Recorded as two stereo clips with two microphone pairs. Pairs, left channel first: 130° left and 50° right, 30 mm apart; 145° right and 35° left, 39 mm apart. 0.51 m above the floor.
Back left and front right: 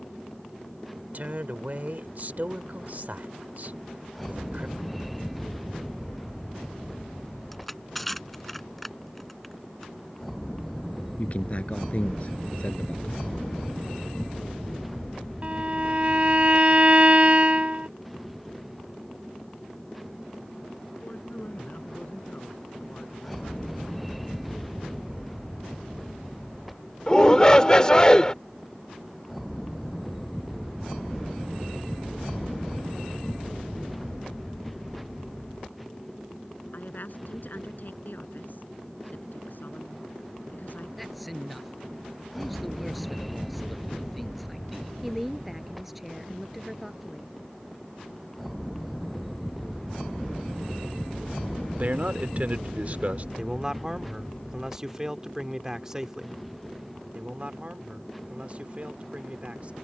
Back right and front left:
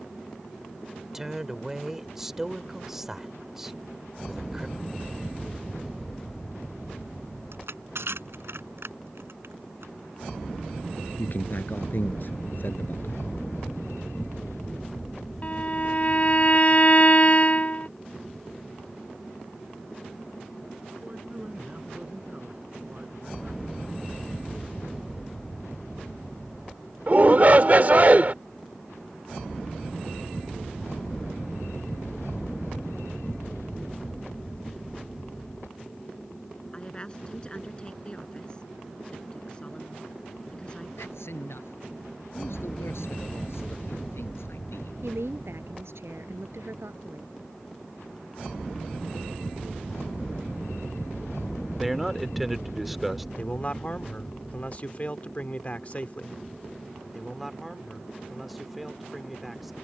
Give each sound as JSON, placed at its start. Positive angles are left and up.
{"t": 1.1, "sound": "a woman speaking", "azimuth_deg": -40}
{"t": 7.5, "sound": "crushing", "azimuth_deg": 45}
{"t": 11.2, "sound": "a man speaking", "azimuth_deg": 175}
{"t": 15.4, "sound": "a violin", "azimuth_deg": -95}
{"t": 21.0, "sound": "a man speaking", "azimuth_deg": 90}
{"t": 27.1, "sound": "a shout", "azimuth_deg": 75}
{"t": 36.7, "sound": "a woman speaking", "azimuth_deg": 150}
{"t": 41.0, "sound": "a man speaking", "azimuth_deg": -140}
{"t": 45.0, "sound": "a woman speaking", "azimuth_deg": 35}
{"t": 51.8, "sound": "a man speaking", "azimuth_deg": -45}
{"t": 53.4, "sound": "a man speaking", "azimuth_deg": -110}
{"t": 57.1, "sound": "a man speaking", "azimuth_deg": -50}